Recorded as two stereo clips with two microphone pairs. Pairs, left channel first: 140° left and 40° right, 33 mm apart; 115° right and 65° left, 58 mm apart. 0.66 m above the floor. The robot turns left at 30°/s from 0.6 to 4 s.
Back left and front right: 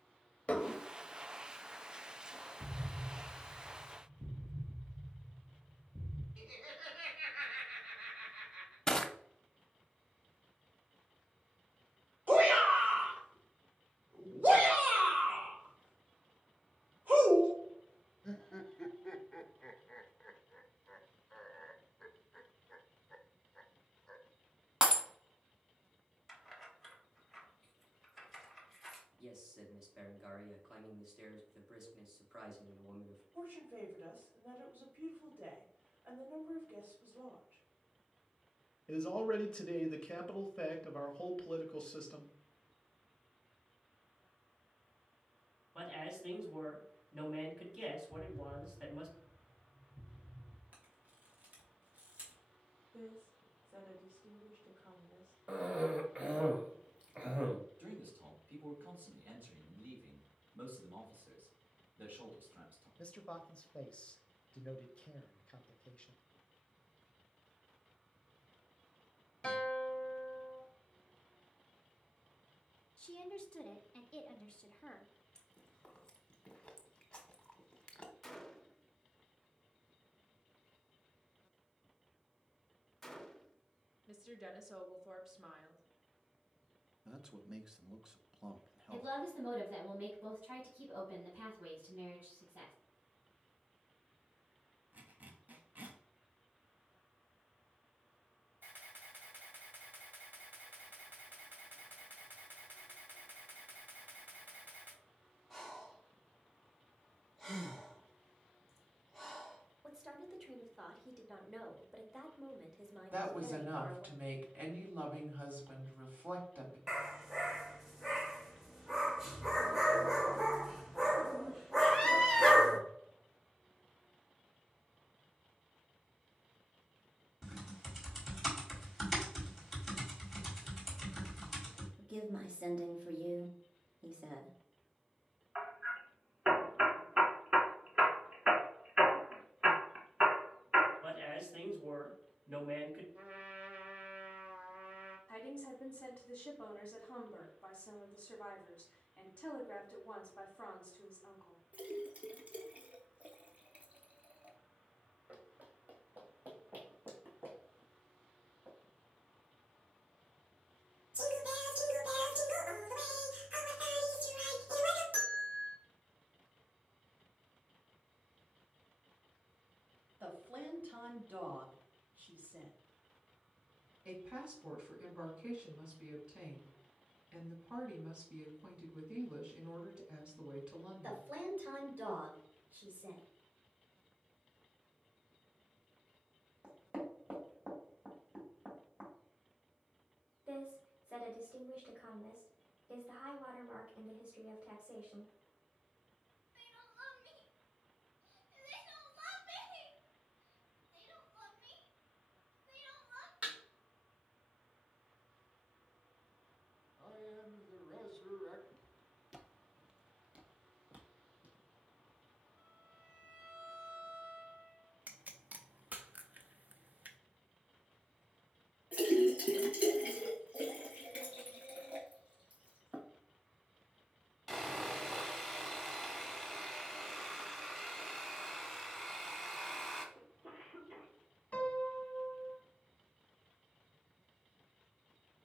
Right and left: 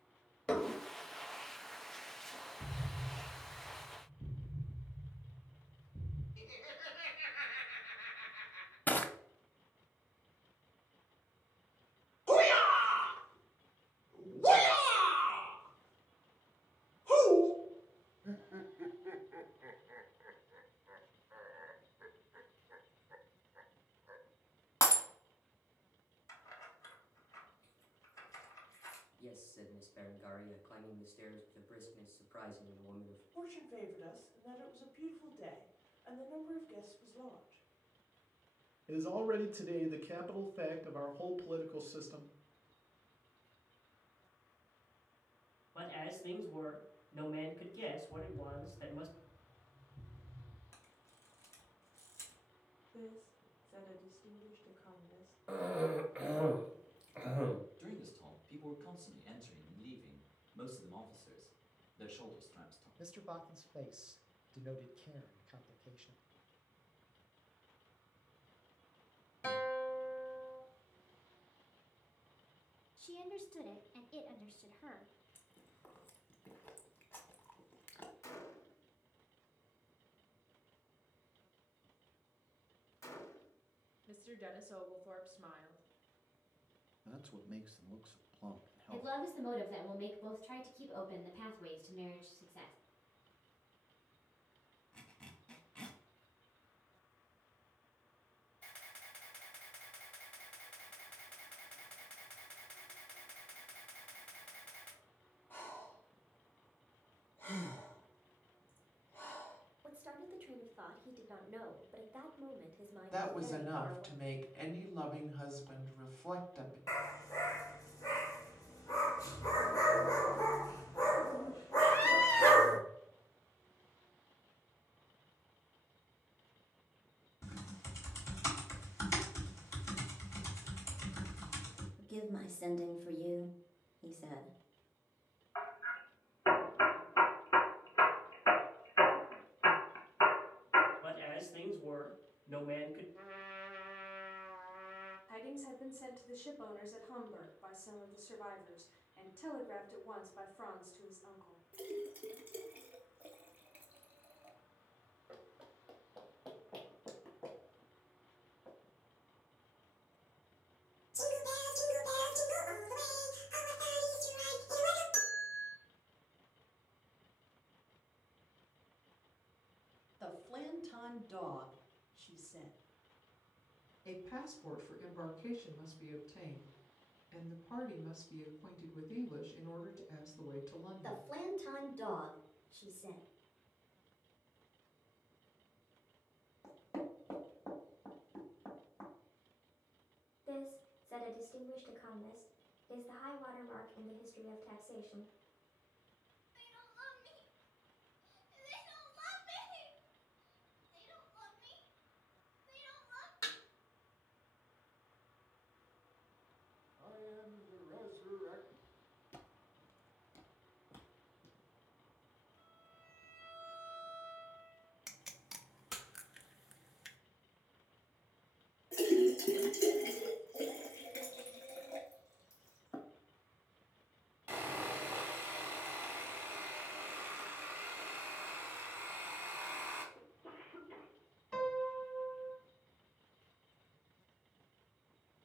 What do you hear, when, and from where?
0.5 s dishes clattering: 175° left, 0.7 m; by 0.8 s 165° left, 0.7 m
2.6 s an explosion: 45° right, 2.0 m; by 6.3 s 85° right, 2.0 m
6.4 s laughter: 105° right, 2 m
8.9 s crushing: 160° right, 0.6 m
12.3 s a shout: 60° right, 2.5 m
18.2 s laughter: 80° left, 0.6 m
24.8 s breaking glass: 100° right, 1.1 m
26.3 s keys jangling: 135° right, 1.1 m
29.2 s a man speaking: 110° right, 1.5 m
33.3 s a woman speaking: 65° right, 2.5 m
38.9 s a man speaking: 75° left, 0.7 m
45.8 s a man speaking: 110° right, 2 m
48.1 s an explosion: 75° right, 1.5 m
50.7 s a camera shutter: 80° right, 1.5 m
52.9 s a woman speaking: 75° right, 1.5 m
55.5 s a cough: 5° right, 1.2 m
57.8 s a man speaking: 45° right, 1.8 m
63.0 s a man speaking: 130° left, 0.6 m
69.4 s a guitar: 160° right, 1.5 m
73.0 s a woman speaking: straight behind, 0.6 m
75.3 s chewing: 165° right, 0.8 m
78.2 s a gunshot: 145° right, 0.6 m
84.1 s a woman speaking: 20° left, 0.9 m
87.0 s a man speaking: 10° left, 0.6 m
88.9 s a woman speaking: 55° right, 3 m
94.9 s a zipper: 45° right, 0.7 m
98.6 s a camera shutter: 50° right, 1.9 m
105.5 s breathing: 130° right, 1.1 m
109.8 s a woman speaking: 25° left, 1.1 m
113.1 s a woman speaking: 40° right, 1.7 m
116.9 s a dog barking: 125° right, 1.0 m
121.8 s a scream: 155° right, 1.5 m
127.4 s typing on a keyboard: 130° right, 1.7 m
132.0 s a woman speaking: 45° right, 1.2 m
135.6 s hammering: 105° right, 1.7 m
141.0 s a man speaking: 100° right, 2.5 m
143.2 s a trumpet: 35° right, 0.8 m
145.3 s a woman speaking: 170° right, 1.2 m
151.7 s a splash: straight ahead, 0.7 m
155.3 s running footsteps: 5° right, 1.1 m; by 158.8 s 55° right, 3 m
161.1 s singing: 90° right, 2.5 m
165.1 s a bell: 75° right, 2.5 m
170.2 s a woman speaking: 30° right, 1.4 m
174.1 s a woman speaking: 105° right, 2.5 m
181.0 s a woman speaking: 60° right, 2.5 m
186.6 s knocking: 95° right, 1.9 m
190.5 s a woman speaking: 100° right, 2 m
196.6 s crying: 55° right, 2 m
203.4 s a thud: 95° right, 2.5 m
207.0 s a man speaking: 55° left, 1.1 m
208.7 s footsteps: 165° right, 0.8 m; by 212.2 s 65° right, 2 m
212.6 s a violin: 105° right, 2 m
215.1 s a pop: 20° right, 0.5 m
218.9 s a splash: 85° right, 1.6 m
224.5 s sawing: 35° left, 1.4 m
230.2 s a cough: 70° right, 2 m
231.5 s a piano: 175° left, 1.0 m